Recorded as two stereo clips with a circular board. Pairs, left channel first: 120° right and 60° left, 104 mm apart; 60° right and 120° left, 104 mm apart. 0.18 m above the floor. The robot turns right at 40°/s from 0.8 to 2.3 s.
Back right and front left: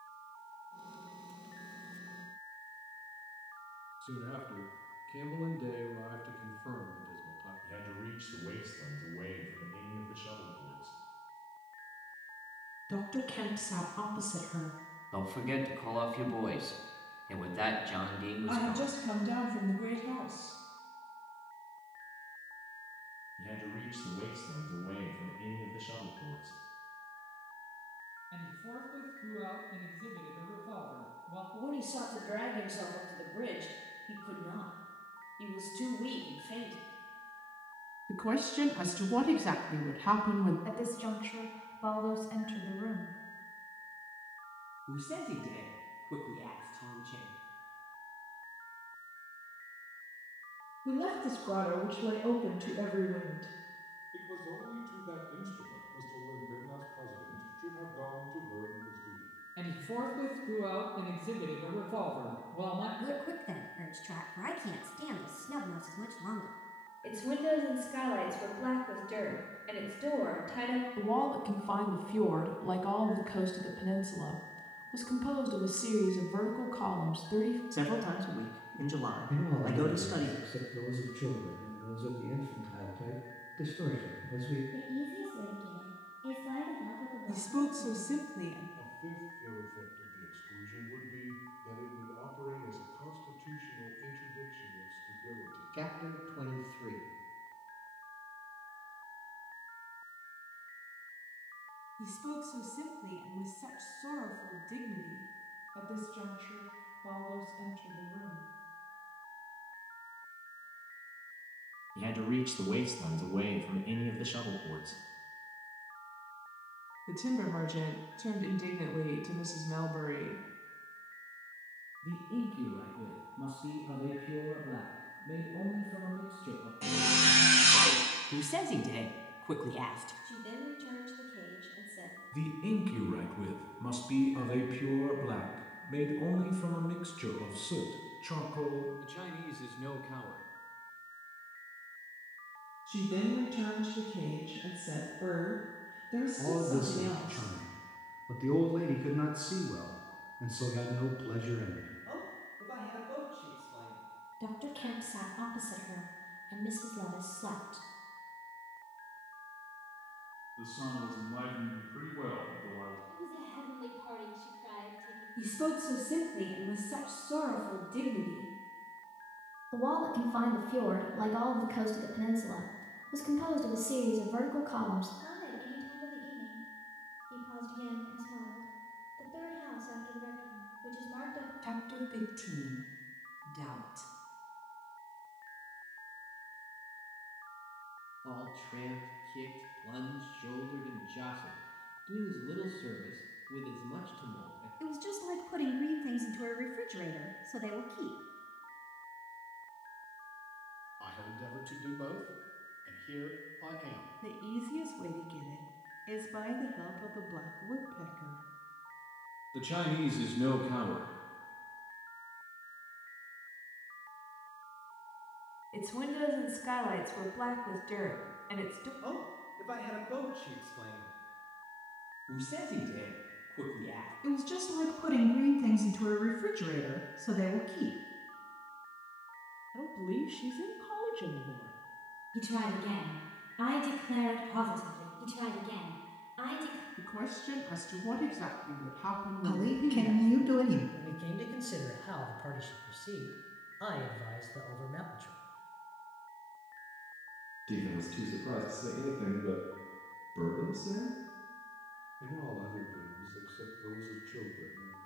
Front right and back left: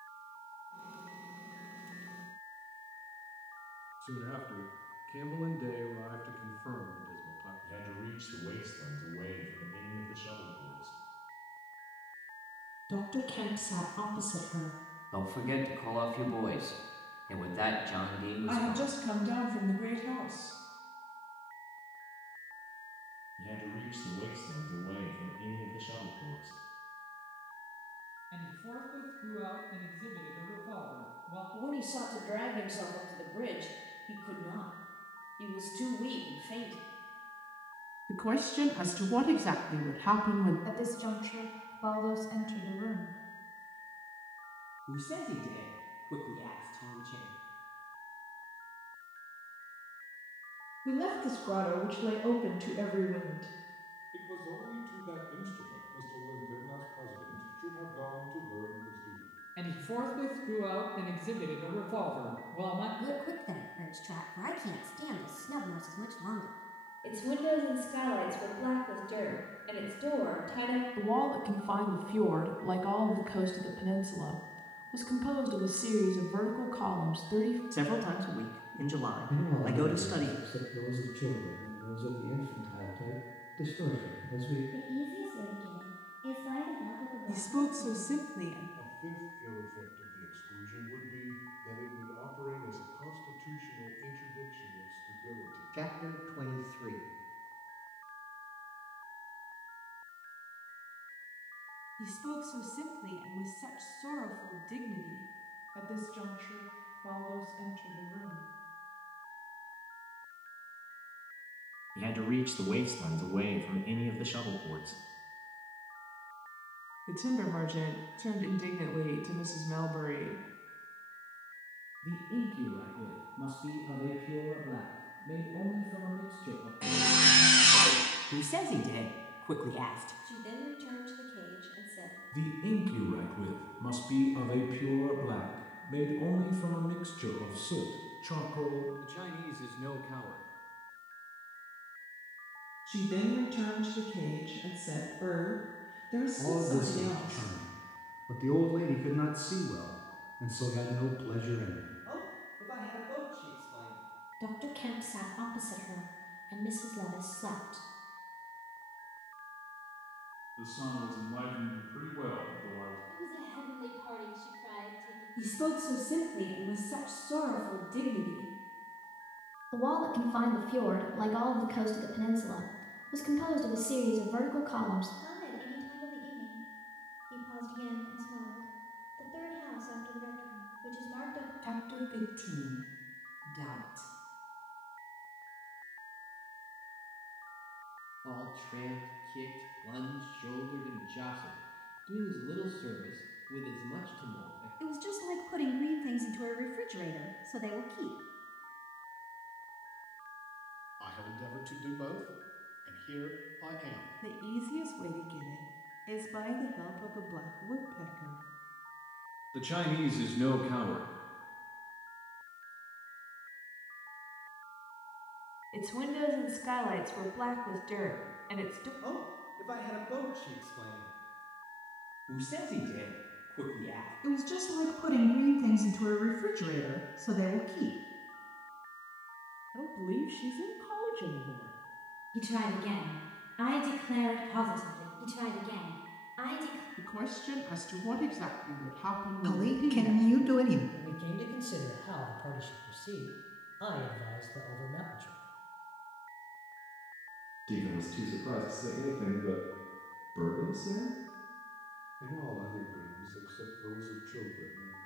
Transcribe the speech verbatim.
Soon after, Campbell and Day arrived to confirm the dismal typhoon. He had to reach the wastelands away from any of the shuttleports. Doctor Kemp sat opposite her. Don't forget to call off your boys. And with that, John Dean was I had just come down from the great house. He had to reach the wastelands away from any of the shuttleports. And he forthwith drew out and exhibited a revolver. While when he sought to drag himself up to the bridge, he could not. He was too weak and faint. The question as to what exactly would happen when... At this juncture, Baldos entered the room. Who says he did? Quickly asked Tom Chen. We left this grotto which lay open to every wind. It was only to that instrument Mister Linden's president should have gone to learn his duty. And he forthwith drew out and exhibited a revolver, while my... Do it quick then, urged Trap, for I can't stand those snub-noses much longer. Its windows and skylights were black with dirt, and its door, tied up... The wall that confined the fjord, like all of the coast of the peninsula, was composed of a series of vertical columns thirty... Several times a week, in July, no, I go to study... Except those of children and those of the infantile type, distortion, as we... The easiest way to get in is sliding up with the... He spoke so simply and... A fifth ill effect of the exclusion would be that it would operate as a constitutional interdiction of stability. Chapter twenty-three. He spoke so simply and with such sorrowful dignity. At this juncture, Baldos entered the room. He had to reach the wastelands away from any of the shuttleports. The timber merchant turned indignantly to Missus Melbury. The inky liquid must be of a pure black, made only from a mixture of... Who says he did? Quickly asked. She then returned to the cage and said, The ink you write with must be of a pure black, made only from a mixture of soot, charcoal... The Chinese is no coward. She then returned to the cage and said, Er, there is still something else. Charming, but the old lady could not see well, and so had no pleasure in it. Oh, if I had a boat, she exclaimed. Doctor Kemp sat opposite her, and Missus Levis slept. The sun was enlightening me pretty well, though I... It was a heavenly parting, she cried, taking... He spoke so simply and with such sorrowful dignity. The wall that confined the fjord, like all of the coast of the peninsula, was composed of a series of vertical columns. Hi, at any time of the evening. He paused again and smiled. The third house after the rectory, which is marked up... Chapter fifteen. Doubt. All tramped, kicked, plunged, shouldered, and jostled, doing his little service with as much tumult. It was just like putting green things into a refrigerator, so they will keep. I have endeavored to do both, and here I am. The easiest way to get it is by the help of a black woodpecker. The Chinese is no coward. Its windows and skylights were black with dirt, and its door... Oh, if I had a boat, she exclaimed. Who says he did? Quickly asked. It was just like putting green things into a refrigerator, so they will keep. I don't believe she's in college anymore. He tried again. I declared positively. He tried again. I declared... The question as to what exactly would happen... Ellie, can you do anything? When we came to consider how the party should proceed, I advised the overmapture. Stephen was too surprised to say anything but... Bourbon, sir? They were all under agreements except those of children.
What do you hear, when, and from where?
4.0 s a man speaking: 60° left, 1.5 m
7.6 s a man speaking: 10° right, 2.5 m
12.9 s a woman speaking: 40° right, 2.5 m
15.1 s a man speaking: 25° right, 1.6 m
18.5 s a woman speaking: 50° left, 3 m
23.4 s a man speaking: 35° right, 2.5 m
28.3 s a man speaking: 85° left, 2 m
31.5 s a woman speaking: 40° left, 4.5 m
38.1 s a woman speaking: 95° left, 1.0 m
40.6 s a woman speaking: 60° right, 1.3 m
44.9 s a woman speaking: 10° right, 1.6 m
50.9 s a woman speaking: 30° left, 4.5 m
54.1 s a man speaking: 10° left, 4 m
59.6 s a man speaking: 30° left, 3.5 m
63.0 s a woman speaking: 75° right, 1.4 m
67.0 s a woman speaking: 20° right, 3 m
71.0 s a woman speaking: straight behind, 1.1 m
77.7 s a man speaking: 80° left, 1.4 m
79.3 s a man speaking: 15° right, 2.5 m
84.7 s a woman speaking: 40° left, 3.5 m
87.3 s a woman speaking: 80° left, 1.2 m
88.8 s a man speaking: 60° left, 3.5 m
95.7 s a man speaking: 65° left, 2.0 m
102.0 s a woman speaking: 45° left, 1.3 m
105.8 s a woman speaking: 45° left, 3.5 m
112.0 s a man speaking: 55° left, 1.3 m
117.1 s a woman speaking: 70° left, 1.2 m
122.0 s a man speaking: 85° left, 2.5 m
126.8 s a zipper: 45° left, 3 m
128.3 s a woman speaking: 25° right, 1.1 m
130.2 s a woman speaking: 50° left, 3.5 m
132.3 s a man speaking: 25° right, 2 m
139.0 s a man speaking: 160° left, 1.2 m
142.9 s a woman speaking: 25° left, 2 m
146.4 s a man speaking: 5° right, 1.4 m
152.1 s a man speaking: 65° left, 4.5 m
154.4 s a woman speaking: 45° left, 3 m
160.6 s a man speaking: 30° left, 4 m
163.1 s a woman speaking: 55° left, 4 m
165.4 s a woman speaking: 10° right, 1.9 m
169.7 s a woman speaking: 20° left, 1.8 m
175.2 s a woman speaking: 5° left, 4 m
181.6 s a woman speaking: 25° right, 1.6 m
188.2 s a man speaking: 80° left, 3 m
194.8 s a woman speaking: 85° left, 1.2 m
201.0 s a man speaking: 20° left, 1.7 m
204.2 s a woman speaking: 5° right, 1.3 m
209.5 s a man speaking: 40° left, 3 m
215.7 s a woman speaking: 170° right, 1.2 m
219.0 s a man speaking: 15° right, 2.5 m
222.3 s a woman speaking: 50° left, 3.5 m
224.2 s a woman speaking: 85° right, 1.6 m
229.7 s a woman speaking: 125° left, 1.2 m
232.3 s a woman speaking: 40° left, 4 m
235.2 s a woman speaking: 70° left, 2.5 m
237.0 s a woman speaking: 135° right, 1.5 m
239.4 s a man speaking: 30° left, 1.5 m
240.9 s a man speaking: 35° right, 2 m
247.7 s a man speaking: 70° left, 4.5 m
252.2 s a man speaking: 60° left, 3.5 m